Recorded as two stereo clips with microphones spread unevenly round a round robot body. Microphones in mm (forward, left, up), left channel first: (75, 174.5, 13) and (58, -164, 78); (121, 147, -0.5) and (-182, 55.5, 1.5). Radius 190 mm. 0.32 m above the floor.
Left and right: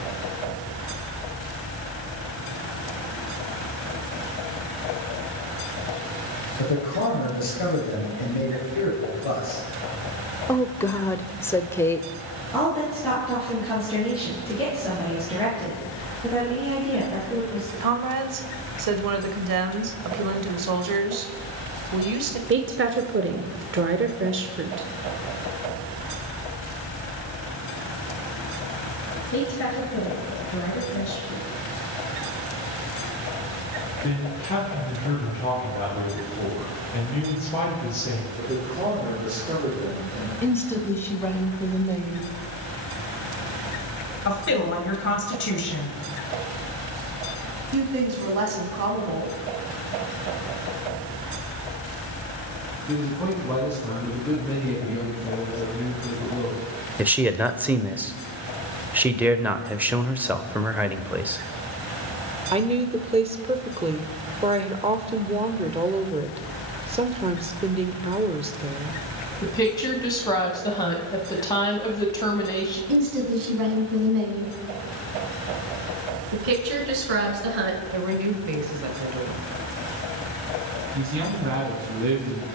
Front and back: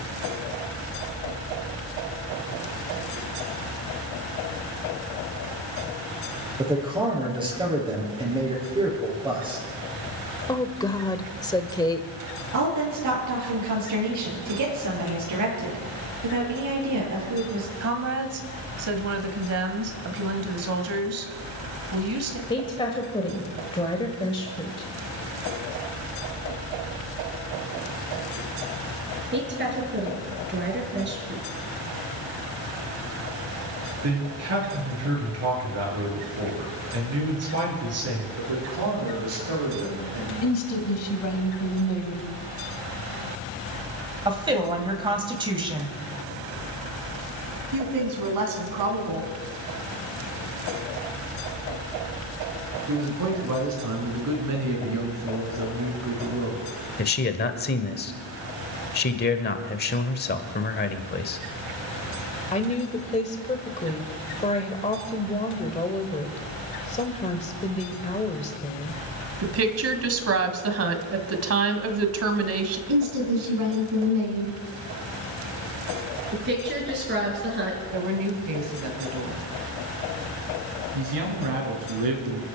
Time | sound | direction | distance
6.6 | a man speaking | 125° left | 6.5 m
10.5 | a woman speaking | 65° left | 0.9 m
12.5 | a woman speaking | 170° left | 6.5 m
17.8 | a woman speaking | 125° right | 1.7 m
22.5 | a woman speaking | 45° right | 1.1 m
29.3 | a woman speaking | 140° left | 5 m
34.0 | a man speaking | 160° left | 6.5 m
38.4 | a man speaking | 170° right | 8 m
40.4 | a woman speaking | 10° left | 2.0 m
44.2 | a woman speaking | 125° left | 2.5 m
47.7 | a woman speaking | 145° right | 3.5 m
52.9 | a man speaking | 165° left | 5 m
57.0 | a man speaking | 5° left | 1.1 m
62.5 | a woman speaking | 15° right | 1.4 m
69.4 | a woman speaking | 160° left | 2 m
72.9 | a woman speaking | 135° right | 3 m
76.3 | a woman speaking | 100° right | 4.5 m
77.9 | a woman speaking | 135° right | 2 m
80.9 | a man speaking | 155° right | 5 m